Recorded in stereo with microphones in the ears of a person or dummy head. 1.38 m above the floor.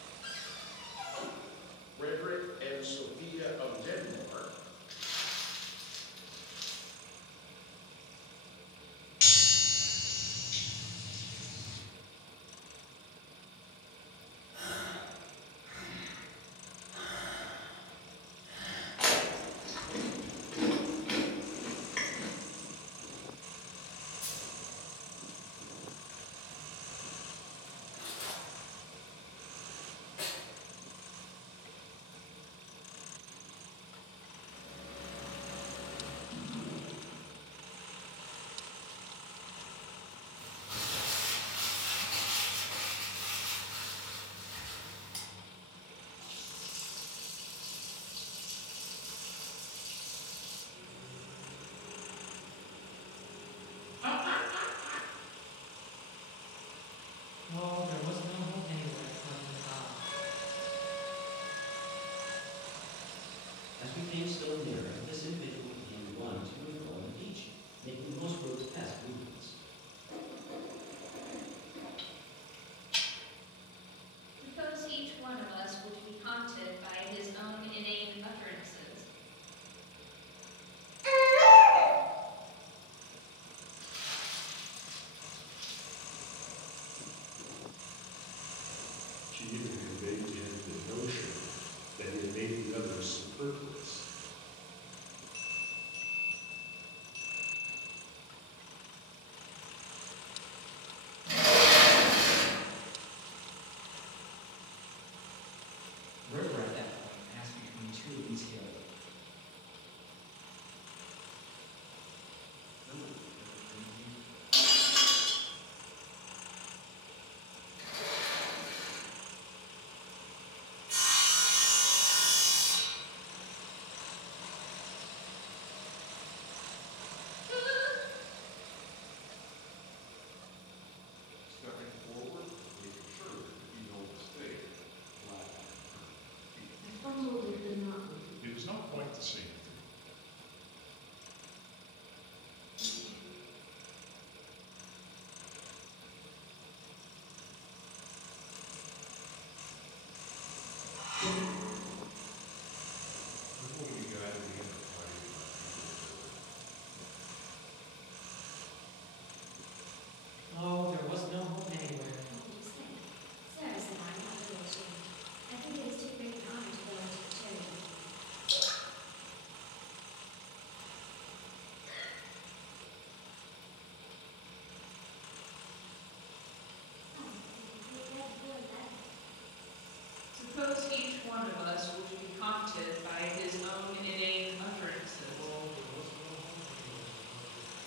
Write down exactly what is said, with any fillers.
Frederick and Sophia of Denmark. Well, there was no hope anywhere from the top. As we came still nearer, this individual became one to and fro on the beach, making the most grotesque movements. Suppose each one of us were to be haunted by his own inane utterances. She even conveyed to him the notion that he had made the others superfluous. River at that point passed between two of these hills. Stepping forward, making sure that you know the state, flat. I thought it did not. It was not quite the same thing. Before we got to the end of the party, oh, there was no hope anywhere. What did you say? Sarah said I'm not really ashamed. I think it is too great an honor to go into the charity. Suppose each one of us were to be haunted by his own inane utterances.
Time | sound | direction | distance
0.2 | a cupboard door | 5° left (ahead or behind) | 1.2 m
2.0 | a man speaking | 70° left (ahead or behind) | 0.8 m
4.9 | crumpling | centre (ahead or behind) | 0.6 m
9.2 | a chime | 45° left (ahead or behind) | 0.9 m
14.5 | a gasp | 45° right (ahead or behind) | 1.5 m
19.0 | chewing | 5° left (ahead or behind) | 0.6 m
24.2 | a dropped coin | 30° left (ahead or behind) | 0.7 m
27.6 | cutlery clinking | 45° left (ahead or behind) | 0.9 m
34.4 | a rattle | 35° left (ahead or behind) | 1.0 m
36.3 | a drawer | 20° left (ahead or behind) | 1.1 m
40.4 | crumpling | 10° right (ahead or behind) | 1.2 m
46.2 | a running tap | 20° right (ahead or behind) | 0.5 m
50.7 | a microwave | 40° right (ahead or behind) | 0.5 m
54.0 | laughter | 80° right | 1.2 m
57.5 | a man speaking | 50° left (ahead or behind) | 0.7 m
60.0 | a flute | 45° left (ahead or behind) | 1.0 m
63.8 | a man speaking | 65° right (ahead or behind) | 1.5 m
70.1 | writing | 75° right (ahead or behind) | 1.9 m
72.0 | ticking | centre (ahead or behind) | 1.0 m
74.4 | a woman speaking | 75° right (ahead or behind) | 1.4 m
81.0 | a baby crying | 50° right (ahead or behind) | 0.7 m
83.8 | crumpling | 70° right (ahead or behind) | 1.8 m
89.3 | a man speaking | 35° right (ahead or behind) | 0.6 m
95.3 | a bell | 25° right (ahead or behind) | 0.5 m
101.3 | a sliding door | 85° right | 0.7 m
106.2 | a man speaking | 55° right (ahead or behind) | 1.3 m
112.8 | a man speaking | 5° right (ahead or behind) | 0.9 m
114.5 | breaking glass | centre (ahead or behind) | 1.5 m
117.8 | a sliding door | 70° left (ahead or behind) | 0.7 m
120.9 | sawing | 75° right (ahead or behind) | 1.5 m
127.5 | singing | 60° right (ahead or behind) | 1.8 m
131.5 | a man speaking | 30° left (ahead or behind) | 0.8 m
136.8 | a woman speaking | 25° right (ahead or behind) | 0.7 m
138.4 | a man speaking | 80° right | 0.5 m
142.8 | a clunk | 30° left (ahead or behind) | 0.6 m
150.9 | dishes clattering | 70° right (ahead or behind) | 1.7 m
153.6 | a man speaking | 60° right (ahead or behind) | 1.6 m
160.5 | a man speaking | 40° right (ahead or behind) | 0.7 m
162.3 | a woman speaking | 65° right (ahead or behind) | 0.9 m
168.5 | dripping | 55° left (ahead or behind) | 0.8 m
171.8 | breathing | 55° left (ahead or behind) | 0.7 m
177.1 | a woman speaking | 80° right | 1.5 m
180.3 | a woman speaking | 65° right (ahead or behind) | 1.8 m
185.3 | a man speaking | 70° right (ahead or behind) | 1.3 m